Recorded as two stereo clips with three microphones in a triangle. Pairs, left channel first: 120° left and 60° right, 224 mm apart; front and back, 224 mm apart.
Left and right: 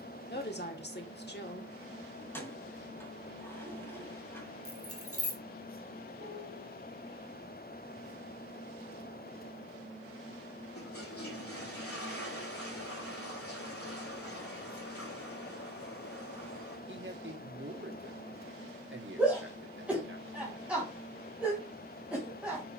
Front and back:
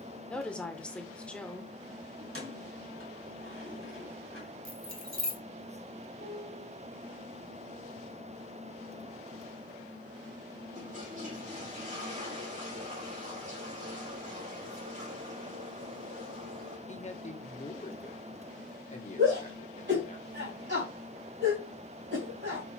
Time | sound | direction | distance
0.3 | a woman speaking | 85° left | 2.5 m
2.2 | keys jangling | 160° right | 6 m
4.7 | keys jangling | 130° left | 2.5 m
6.2 | a piano | 145° left | 3 m
10.8 | a toilet flushing | 125° left | 6 m
16.9 | a man speaking | 50° right | 1.7 m
19.2 | a shout | 145° right | 4.5 m